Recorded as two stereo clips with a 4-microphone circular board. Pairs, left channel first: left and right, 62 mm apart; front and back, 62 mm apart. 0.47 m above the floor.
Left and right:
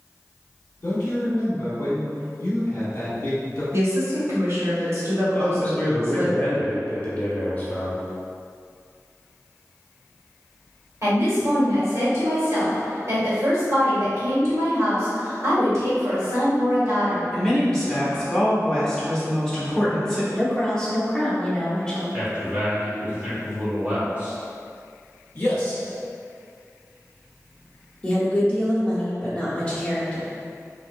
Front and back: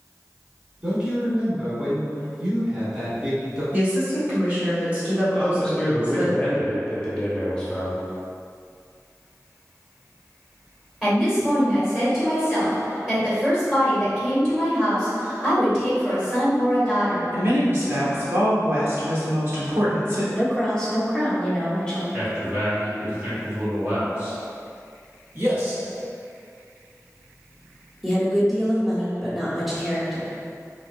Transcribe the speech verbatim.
Don't you remember when you had that big d The assistant commissioner then stood up That was the also student and who said invented it that the dead man was found. And this morning I said to myself that the first body that came to my house I would take for a son or a daughter. In many respects, Bob West was the most important citizen. No cross, no crown, you know, my child. After that, we think of little else. Yes. He had a good deal of money, but not much character.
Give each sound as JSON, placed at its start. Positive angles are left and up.
{"t": 0.8, "sound": "a man speaking", "azimuth_deg": 115, "distance_m": 1.0}
{"t": 3.7, "sound": "a woman speaking", "azimuth_deg": -115, "distance_m": 1.4}
{"t": 5.3, "sound": "a man speaking", "azimuth_deg": 60, "distance_m": 0.8}
{"t": 11.0, "sound": "a woman speaking", "azimuth_deg": -105, "distance_m": 1.8}
{"t": 17.3, "sound": "a woman speaking", "azimuth_deg": 165, "distance_m": 0.9}
{"t": 20.3, "sound": "a woman speaking", "azimuth_deg": 40, "distance_m": 0.7}
{"t": 22.1, "sound": "a man speaking", "azimuth_deg": -135, "distance_m": 1.5}
{"t": 25.4, "sound": "a man speaking", "azimuth_deg": 140, "distance_m": 1.3}
{"t": 28.0, "sound": "a woman speaking", "azimuth_deg": 90, "distance_m": 0.7}